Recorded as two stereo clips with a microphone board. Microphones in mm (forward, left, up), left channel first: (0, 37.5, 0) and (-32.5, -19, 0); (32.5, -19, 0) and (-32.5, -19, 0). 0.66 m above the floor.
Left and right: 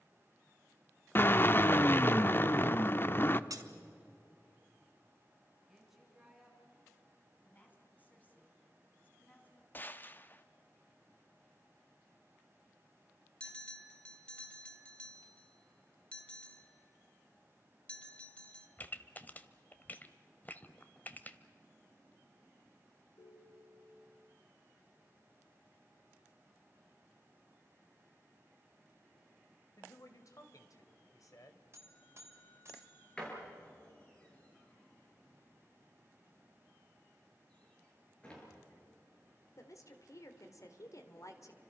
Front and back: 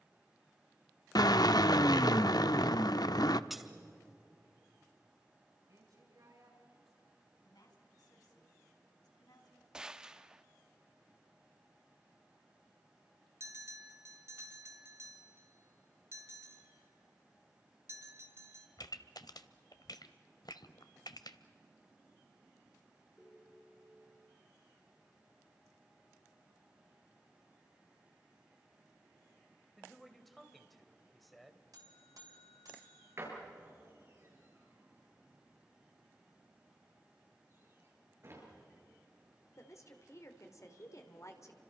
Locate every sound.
1.1 s a drill: 5° left, 0.6 m
3.5 s breaking glass: 95° right, 1.8 m
5.7 s a woman speaking: 155° left, 5 m
7.4 s a woman speaking: 5° right, 5 m
9.7 s a gunshot: 105° left, 0.9 m
13.4 s a bell: 135° left, 1.9 m
18.8 s a pop: 5° right, 1.0 m
23.2 s a ringtone: 85° left, 7.5 m
29.8 s a man speaking: 90° left, 2.5 m
31.7 s a buzzer: 165° right, 2.5 m
33.2 s a door slam: 130° left, 7 m
39.6 s a woman speaking: 35° left, 2.5 m